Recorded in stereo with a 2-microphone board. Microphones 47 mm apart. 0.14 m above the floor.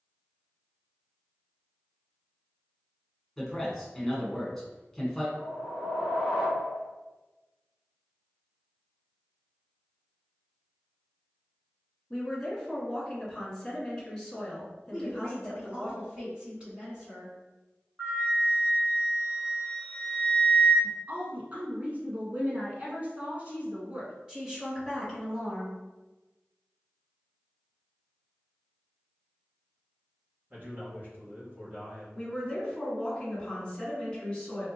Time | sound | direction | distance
3.4 | a man speaking | 10° left (ahead or behind) | 1.1 m
5.4 | a whoosh | 15° right (ahead or behind) | 1.0 m
12.1 | a woman speaking | 15° left (ahead or behind) | 1.4 m
14.9 | a woman speaking | 20° right (ahead or behind) | 1.7 m
18.0 | a flute | 60° right (ahead or behind) | 1.0 m
20.8 | a woman speaking | 35° right (ahead or behind) | 1.2 m
24.3 | a woman speaking | 15° right (ahead or behind) | 1.8 m
30.5 | a man speaking | 40° right (ahead or behind) | 1.8 m
32.1 | a woman speaking | 20° left (ahead or behind) | 1.7 m